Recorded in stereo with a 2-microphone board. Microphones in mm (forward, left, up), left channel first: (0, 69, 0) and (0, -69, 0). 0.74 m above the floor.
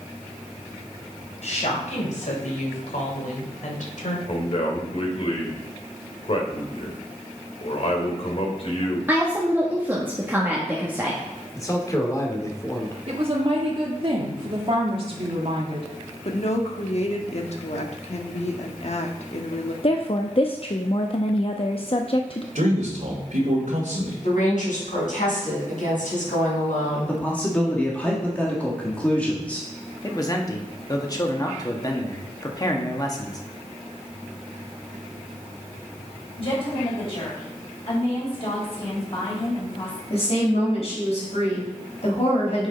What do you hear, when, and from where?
1.4 s a woman speaking: 60° left (ahead or behind), 3.5 m; by 4.2 s 65° left (ahead or behind), 2 m
4.3 s a man speaking: 50° left (ahead or behind), 2.5 m
9.1 s a woman speaking: 15° right (ahead or behind), 1.3 m
11.6 s a man speaking: 25° left (ahead or behind), 1.8 m
13.1 s a woman speaking: 45° right (ahead or behind), 1.6 m
16.2 s a woman speaking: 55° left (ahead or behind), 1.2 m
19.8 s a woman speaking: 45° left (ahead or behind), 0.5 m
22.6 s a man speaking: 75° right (ahead or behind), 2 m
24.2 s a woman speaking: 80° left, 5 m
27.1 s a man speaking: 10° left (ahead or behind), 1.7 m
30.0 s a man speaking: 30° left (ahead or behind), 1.4 m
36.4 s a woman speaking: 45° left (ahead or behind), 3 m
40.1 s a woman speaking: 55° left (ahead or behind), 3.5 m